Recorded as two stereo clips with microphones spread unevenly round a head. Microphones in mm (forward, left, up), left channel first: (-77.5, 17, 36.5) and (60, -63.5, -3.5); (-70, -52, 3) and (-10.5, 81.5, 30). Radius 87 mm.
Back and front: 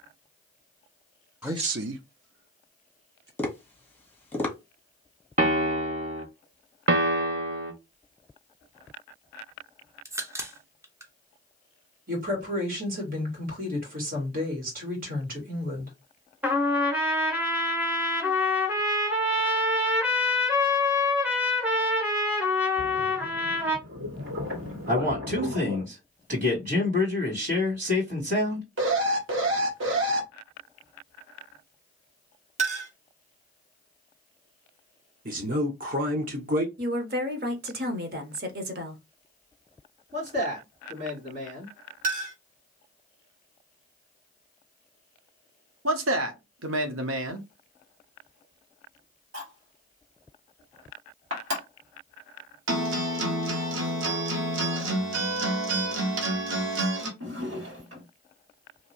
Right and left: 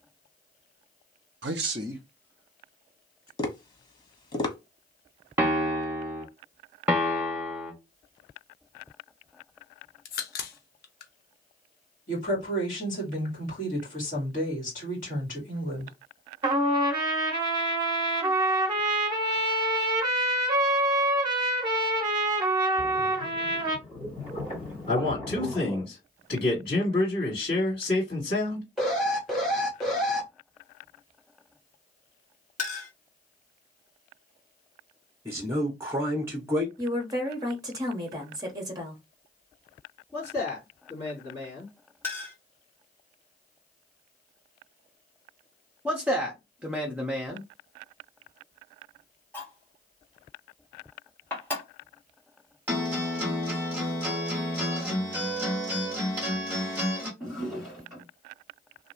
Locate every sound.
1.4 s a man speaking: 55° left, 0.6 m; by 3.3 s 50° right, 2 m
3.4 s tapping: 165° right, 1.0 m
5.4 s a piano: 15° left, 1.4 m
6.9 s a piano: 5° right, 1.3 m
10.1 s a crack: 110° right, 0.7 m
12.1 s a woman speaking: 65° right, 2 m
16.4 s a trumpet: 65° left, 0.7 m
22.8 s a splash: 45° right, 2 m
24.9 s a man speaking: 65° right, 2.5 m
28.8 s an alarm: 15° right, 1.0 m
32.6 s a clink: 75° right, 0.8 m
35.2 s a man speaking: 10° left, 0.7 m
36.8 s a woman speaking: 10° left, 0.9 m
40.1 s a man speaking: 55° right, 2.0 m
42.0 s a clink: 30° right, 0.8 m
45.9 s a man speaking: 10° right, 0.8 m
49.3 s cutlery clinking: 30° right, 1.8 m
52.7 s a guitar: 10° right, 0.8 m
57.2 s a drawer: 15° right, 1.9 m